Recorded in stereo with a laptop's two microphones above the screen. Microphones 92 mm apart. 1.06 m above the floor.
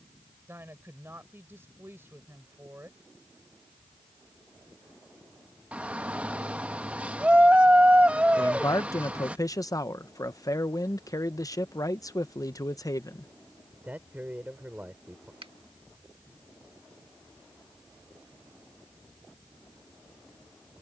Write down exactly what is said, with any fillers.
Dinah could not be displeased with him for it. They embarked in a propitious hour, for a fair wind carried the ship right swiftly to its haven. That period of her life before.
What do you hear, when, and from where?
0.5 s a woman speaking: 25° right (ahead or behind)
5.7 s a shout: 15° right (ahead or behind)
8.4 s a man speaking: 40° left (ahead or behind)
13.7 s a man speaking: 15° right (ahead or behind)
15.4 s a finger snap: 85° right